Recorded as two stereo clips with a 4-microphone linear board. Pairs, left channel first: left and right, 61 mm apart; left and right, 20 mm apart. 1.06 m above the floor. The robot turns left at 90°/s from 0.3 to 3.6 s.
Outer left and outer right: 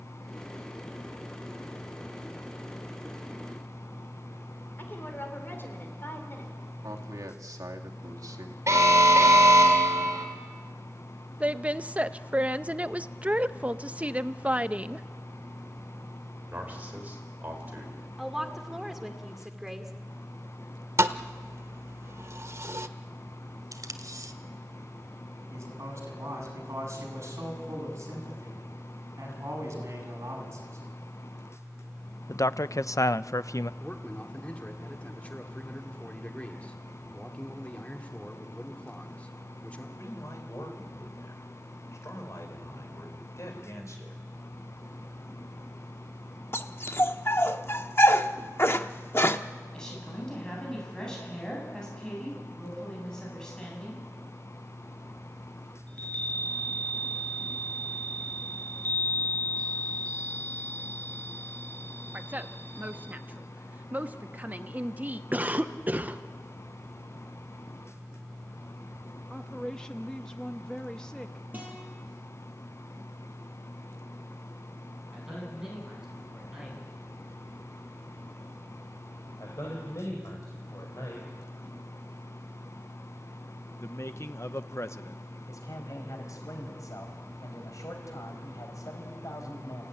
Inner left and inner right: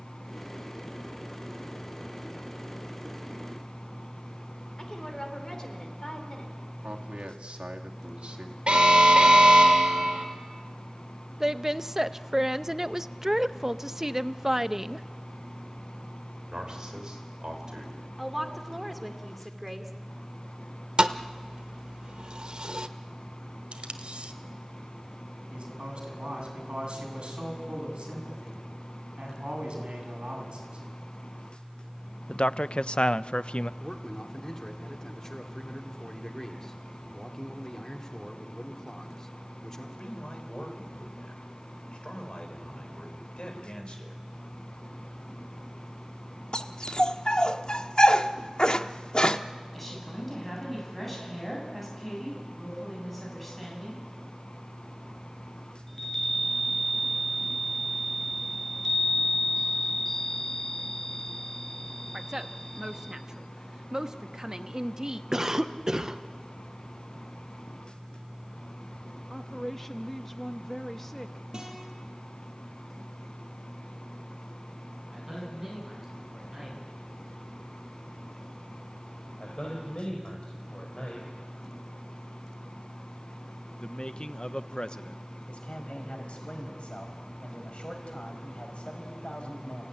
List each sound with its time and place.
4.8 s a woman speaking: 35° left (ahead or behind), 4 m
6.8 s a man speaking: 70° right (ahead or behind), 2.5 m
8.7 s an alarm: 55° right (ahead or behind), 4 m
11.4 s a woman speaking: 20° right (ahead or behind), 0.7 m
16.5 s a man speaking: 30° right (ahead or behind), 5 m
18.2 s a woman speaking: 5° right (ahead or behind), 2.5 m
21.0 s a thud: 50° right (ahead or behind), 1.0 m
23.7 s tape being pulled: 70° right (ahead or behind), 1.6 m
25.5 s a man speaking: 50° right (ahead or behind), 7.5 m
32.3 s a man speaking: 60° left (ahead or behind), 0.5 m
33.8 s a man speaking: 25° left (ahead or behind), 3 m
40.0 s a man speaking: 55° left (ahead or behind), 5 m
46.5 s a dog barking: 45° left (ahead or behind), 1.0 m
49.7 s a woman speaking: 10° left (ahead or behind), 8 m
55.9 s a chime: 25° left (ahead or behind), 4.5 m
62.1 s a woman speaking: 30° right (ahead or behind), 1.1 m
65.3 s a cough: 25° right (ahead or behind), 1.0 m
69.3 s a woman speaking: 10° left (ahead or behind), 1.2 m
71.5 s a guitar: 30° right (ahead or behind), 7 m
75.1 s a man speaking: 10° right (ahead or behind), 8.5 m
79.4 s a man speaking: 60° left (ahead or behind), 4 m
83.8 s a man speaking: 50° left (ahead or behind), 1.0 m
85.5 s a man speaking: 65° left (ahead or behind), 5 m